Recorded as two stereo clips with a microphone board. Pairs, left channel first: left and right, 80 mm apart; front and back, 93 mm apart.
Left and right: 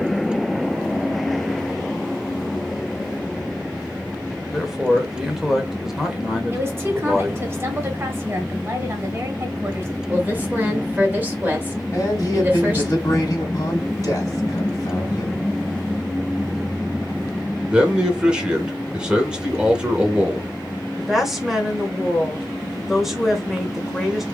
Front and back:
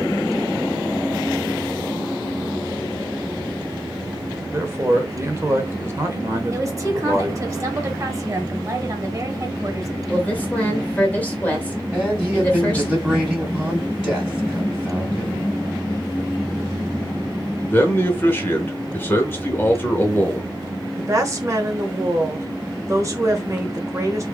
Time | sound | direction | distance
4.5 | a man speaking | 170° right | 0.9 m
6.5 | a woman speaking | 140° right | 1.3 m
10.1 | a woman speaking | 55° right | 1.4 m
11.9 | a man speaking | 100° left | 1.7 m
17.7 | a man speaking | 30° right | 0.9 m
21.0 | a woman speaking | 175° right | 1.0 m